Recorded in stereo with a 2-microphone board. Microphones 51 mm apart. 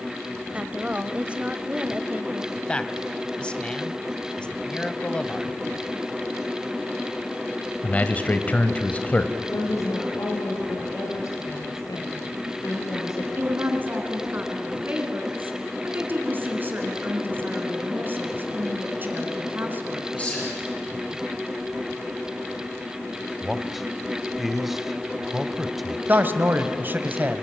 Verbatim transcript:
After all, it's not win, okay? In fact, this man is the miracle of art. The magistrate turned to his clerk. One does not always know what to do instead. My friends, if you are not exactly top-notch favorites, there may be some certain undesirable morsels in the nature of your household. What is property? Darce nodded and shook his head.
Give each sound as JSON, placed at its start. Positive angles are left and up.
{"t": 0.5, "sound": "a woman speaking", "side_deg": -25, "distance_m": 1.0}
{"t": 2.5, "sound": "a man speaking", "side_deg": 20, "distance_m": 1.4}
{"t": 7.8, "sound": "a man speaking", "side_deg": 25, "distance_m": 1.5}
{"t": 9.5, "sound": "a woman speaking", "side_deg": 75, "distance_m": 5.5}
{"t": 13.4, "sound": "a woman speaking", "side_deg": -35, "distance_m": 3.5}
{"t": 20.1, "sound": "a man speaking", "side_deg": 25, "distance_m": 6.5}
{"t": 23.4, "sound": "a man speaking", "side_deg": -5, "distance_m": 1.0}
{"t": 26.1, "sound": "a man speaking", "side_deg": -35, "distance_m": 1.6}